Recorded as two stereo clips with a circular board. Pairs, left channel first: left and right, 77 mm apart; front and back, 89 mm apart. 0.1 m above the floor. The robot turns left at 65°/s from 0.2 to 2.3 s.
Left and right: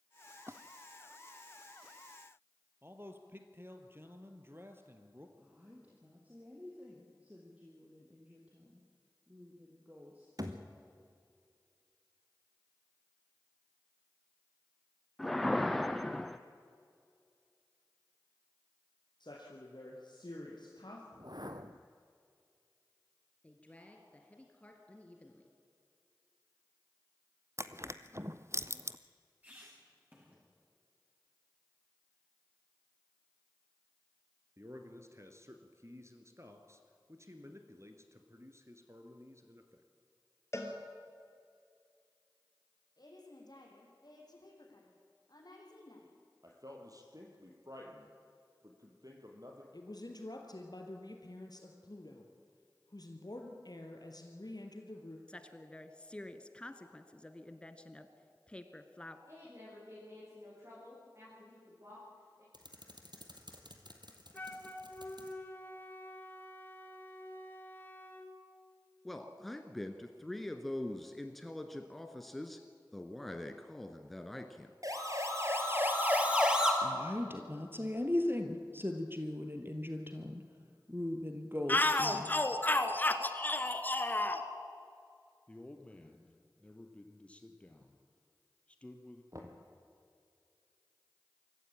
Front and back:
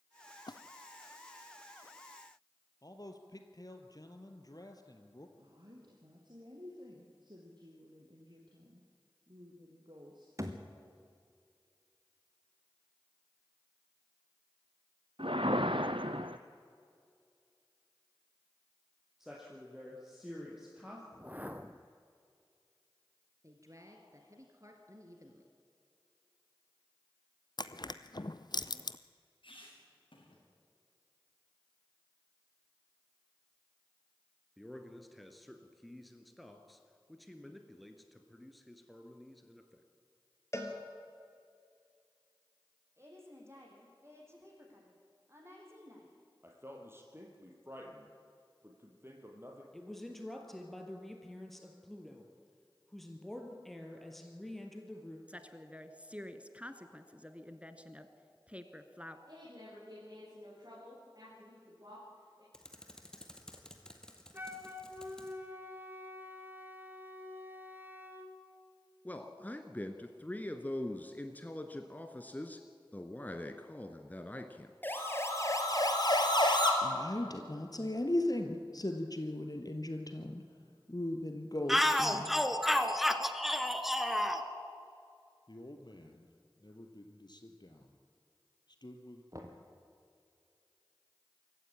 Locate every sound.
0.5 s a splash: 30° right, 0.8 m; by 0.6 s 40° right, 0.8 m
2.8 s a man speaking: 35° right, 1.9 m
5.4 s a woman speaking: 160° right, 3 m
10.4 s a thud: 125° right, 2 m
15.2 s a whoosh: straight behind, 0.9 m
19.2 s a woman speaking: 95° left, 3.5 m
21.1 s a whoosh: 110° right, 1.0 m
23.4 s a woman speaking: 155° left, 2 m
27.6 s crushing: 35° right, 0.7 m
29.4 s a squeak: 20° right, 5 m
34.6 s a man speaking: 90° right, 1.9 m
40.5 s a cowbell: 50° left, 2.5 m
43.0 s a woman speaking: 120° left, 5 m
46.4 s a man speaking: 120° right, 3.5 m
49.7 s a woman speaking: 85° left, 2.5 m
55.3 s a woman speaking: 135° left, 1.2 m
59.3 s a woman speaking: 140° right, 6.5 m
62.5 s typing on a keyboard: 80° right, 1.9 m
64.3 s a flute: 135° left, 1.8 m
69.0 s a man speaking: 10° left, 1.1 m
74.8 s a siren: 65° right, 2 m; by 76.7 s 5° right, 2.5 m
76.8 s a woman speaking: 30° right, 2 m
81.7 s a shout: 95° left, 1.1 m
85.5 s a man speaking: 20° left, 2 m
89.3 s knocking: 130° right, 2 m